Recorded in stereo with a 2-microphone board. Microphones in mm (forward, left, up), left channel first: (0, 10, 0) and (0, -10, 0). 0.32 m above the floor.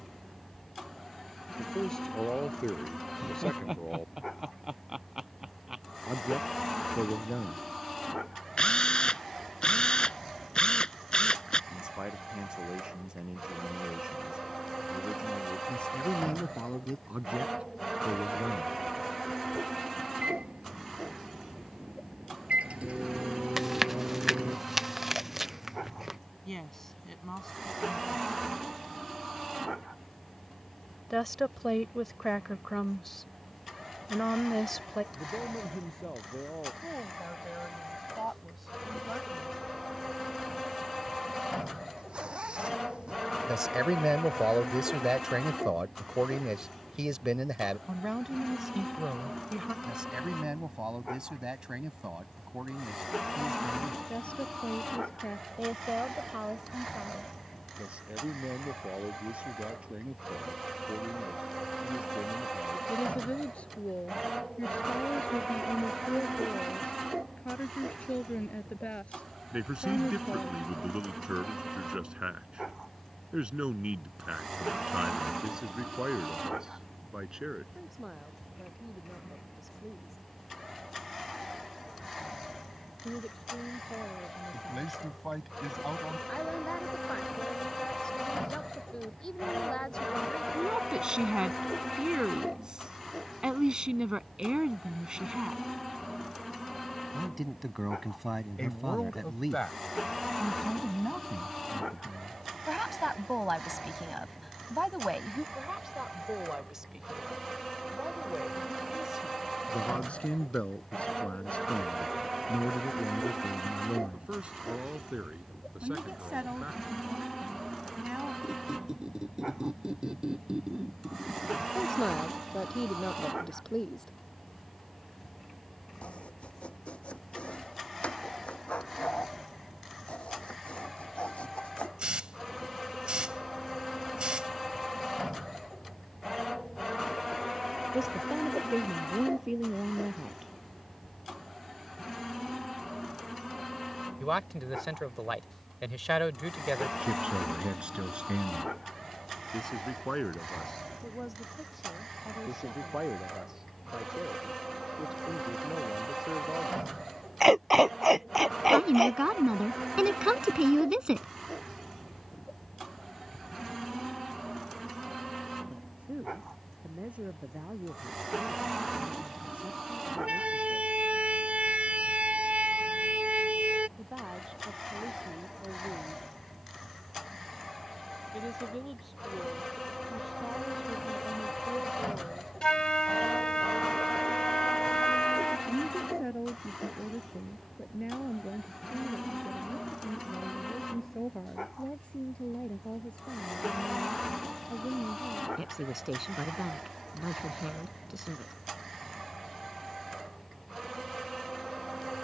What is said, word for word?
The first are all theory. The second are all object for the young. In spite of cancellations and interlineations, the original would consider me the followed object for the young. Yes, it must be. Dust a plate with cracker crumbs, and on this plate the bowman himself, they all cruel barbarians, thoughtless, impertinent. Thus every man will follow this or that train of thought according as he has been in the habit. On rounding the steep road behind. Thus every man will follow this or that train of thought according as he has been in the habit. Dust a plate with crack. They assailed the palace in clouds. Thus every man will follow this or that train of thought according as he has been in the habit. It is a village school. Your scholars will be only four girls, cottagers' children at the best. They proceed differently with the little turtles which are just hatched. There's no need to pack for our time, and this is required of us by charity. Frank smiled, but he did not look displeased. There is extreme horror in this The house. place to fight is out on... I learned that at the front, where the fat servants yelp for food, even when the lads who run right... Not that she had theories. At least she never aired them if she had. Why didn't the girl confide in her A father at least? He told of nothing, said the boy. Perhaps that bull I was speaking of. By the way, who... Perhaps that bull I was speaking of. By the way, who is he? The hogskin belt was flat as fan, nor did it longer gird my loins. The first are all theory, the when second are settled, all fact. You can order dinner, but now... Frank smiled, but he did not look displeased. Just the thought of it gives me a warm feeling along my heart. He walked into the center of the light, then his shadow drew together ships overhead still standing. This is required of us. It was the picture of a This shepherd. Is required of us by charity, which injures no one but serves all men. I am your godmother, and have come to pay you a visit. But who? The measure of the value of his feelings lay in the perception of relationship. The badge of policeman au rouge. It is a village school. Your scholars will be only four girls. When you get settled, you can order dinner, but now I'm going to see that you get enough to eat while you're working so hard. Red seemed to light up all his fires with merriment, as in their head. Pepsy was stationed by the back, knife in hand, to serve it.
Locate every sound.
1.6 s a man speaking: 20° left (ahead or behind)
3.2 s laughter: 25° right (ahead or behind)
6.0 s a man speaking: 15° left (ahead or behind)
8.6 s a drill: 50° left (ahead or behind)
11.7 s a man speaking: 45° right (ahead or behind)
15.7 s a man speaking: 50° left (ahead or behind)
17.1 s a man speaking: 70° right (ahead or behind)
20.1 s a microwave: 80° right
23.6 s chewing: 15° right (ahead or behind)
26.4 s a woman speaking: 20° left (ahead or behind)
31.1 s a woman speaking: 10° left (ahead or behind)
35.1 s a man speaking: 15° left (ahead or behind)
36.8 s a woman speaking: centre (ahead or behind)
42.0 s a zipper: 55° right (ahead or behind)
43.5 s a man speaking: 30° right (ahead or behind)
47.9 s a woman speaking: 25° right (ahead or behind)
49.9 s a man speaking: 45° right (ahead or behind)
54.1 s a woman speaking: 80° left
55.6 s a woman speaking: 30° right (ahead or behind)
57.8 s a man speaking: 75° right (ahead or behind)
62.9 s a woman speaking: 80° left
69.5 s a man speaking: 50° right (ahead or behind)
75.4 s a man speaking: 30° right (ahead or behind)
77.8 s a woman speaking: 5° right (ahead or behind)
83.0 s a woman speaking: 10° left (ahead or behind)
84.5 s a man speaking: 5° left (ahead or behind)
86.3 s a woman speaking: 30° left (ahead or behind)
90.5 s a woman speaking: 40° right (ahead or behind)
97.1 s a man speaking: 10° right (ahead or behind)
98.6 s a man speaking: 30° left (ahead or behind)
100.4 s a man speaking: 20° left (ahead or behind)
102.7 s a woman speaking: 5° left (ahead or behind)
105.5 s a woman speaking: 25° right (ahead or behind)
109.7 s a man speaking: 65° left (ahead or behind)
114.1 s a man speaking: 65° right (ahead or behind)
115.8 s a woman speaking: 55° right (ahead or behind)
118.4 s a squeak: 35° right (ahead or behind)
121.8 s a woman speaking: 20° left (ahead or behind)
126.0 s chopping: 65° left (ahead or behind)
132.0 s a hiss: 50° right (ahead or behind)
137.9 s a woman speaking: 20° right (ahead or behind)
144.2 s a man speaking: 5° left (ahead or behind)
147.0 s a man speaking: 50° right (ahead or behind)
149.5 s a man speaking: 15° left (ahead or behind)
151.0 s a woman speaking: 10° right (ahead or behind)
152.5 s a man speaking: 25° right (ahead or behind)
157.4 s a dog barking: 15° right (ahead or behind)
158.7 s a woman speaking: 40° right (ahead or behind)
165.7 s a man speaking: 85° right
170.2 s a siren: 75° right (ahead or behind); by 173.9 s 80° right
174.0 s a woman speaking: 45° right (ahead or behind)
178.3 s a woman speaking: 5° right (ahead or behind)
182.6 s a flute: 45° left (ahead or behind)
185.7 s a woman speaking: 5° left (ahead or behind)
191.8 s a woman speaking: 65° left (ahead or behind)
195.6 s a woman speaking: 10° right (ahead or behind)